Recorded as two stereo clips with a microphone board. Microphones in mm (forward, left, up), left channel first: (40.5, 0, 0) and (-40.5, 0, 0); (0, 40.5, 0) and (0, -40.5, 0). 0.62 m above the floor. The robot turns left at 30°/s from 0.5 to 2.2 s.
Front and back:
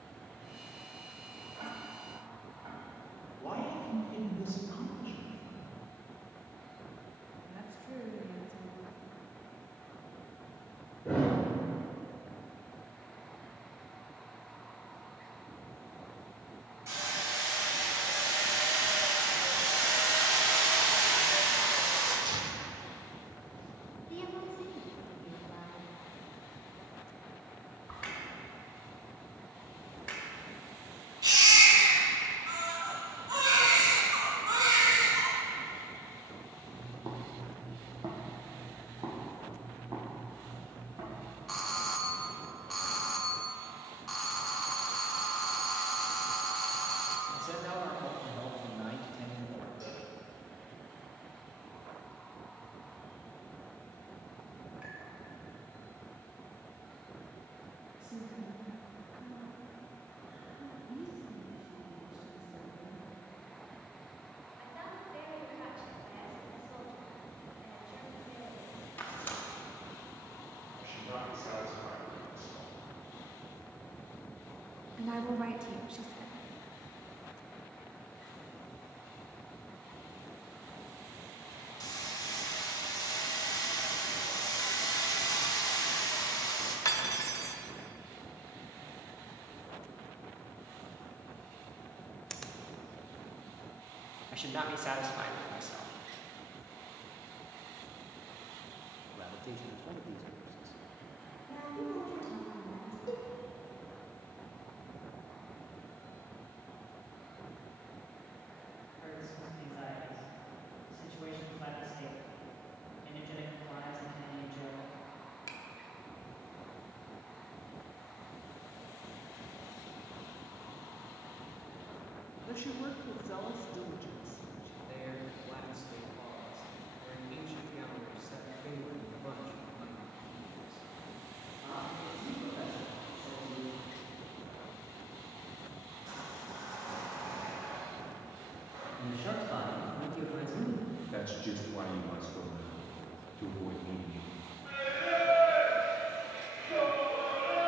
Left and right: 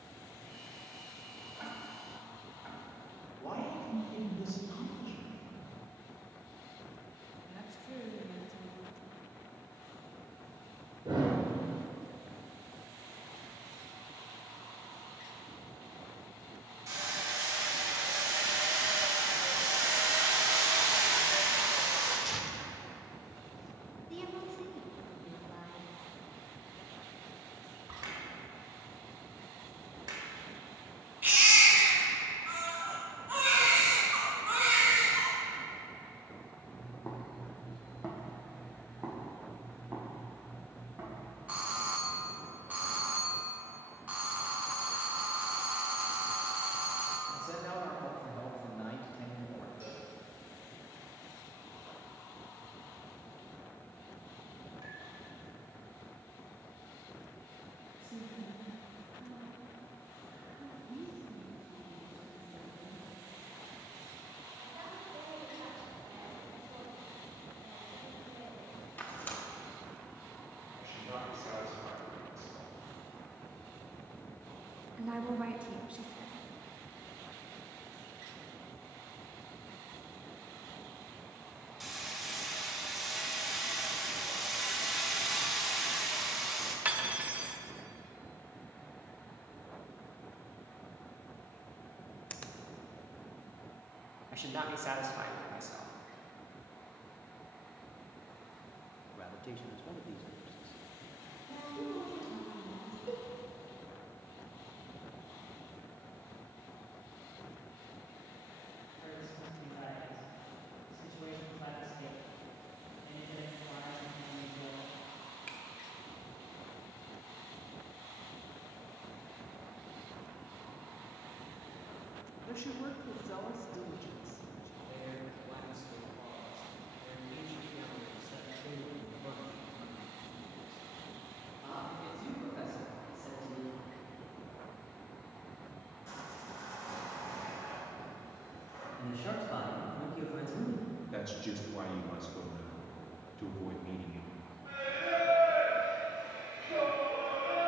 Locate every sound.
1.6 s ticking: 160° right, 2 m; by 2.8 s straight behind, 2 m
3.4 s a man speaking: 50° left, 1.7 m
7.4 s a woman speaking: straight behind, 0.8 m
11.1 s a thud: 80° right, 3 m
16.9 s hammering: 135° right, 3 m
22.2 s tearing paper: 175° right, 0.8 m
24.1 s a woman speaking: 10° left, 1.0 m
27.9 s a crack: 70° right, 1.7 m
31.2 s a baby crying: 155° right, 2 m
36.8 s footsteps: 135° left, 1.6 m; by 41.4 s 140° right, 5 m
41.5 s a doorbell: 80° right, 1.0 m
47.3 s a man speaking: 95° left, 0.9 m
49.8 s a cowbell: 145° right, 3 m
54.8 s tapping: 105° right, 1.7 m
58.0 s a woman speaking: 120° right, 1.2 m
64.6 s a woman speaking: 105° right, 2 m
69.0 s tearing paper: 45° left, 1.0 m
70.8 s a man speaking: 130° right, 3.5 m
75.0 s a woman speaking: 125° right, 0.5 m
81.8 s hammering: straight ahead, 1.2 m
86.8 s cutlery clinking: 25° right, 0.6 m
92.3 s a finger snap: 70° left, 0.5 m
94.3 s a man speaking: 110° right, 1.0 m
99.2 s a man speaking: 150° left, 0.7 m
101.5 s a woman speaking: 55° left, 2.5 m
103.1 s a cowbell: 30° right, 1.2 m
109.0 s a man speaking: 75° left, 3 m
115.5 s a finger snap: 25° left, 0.8 m
122.5 s a woman speaking: 45° left, 0.8 m
124.8 s a man speaking: 100° right, 1.5 m
131.6 s a man speaking: 175° left, 1.5 m
136.1 s sawing: 140° left, 3 m
139.0 s a man speaking: 130° left, 1.4 m
141.1 s a man speaking: 20° left, 0.9 m
144.7 s singing: 100° right, 2.5 m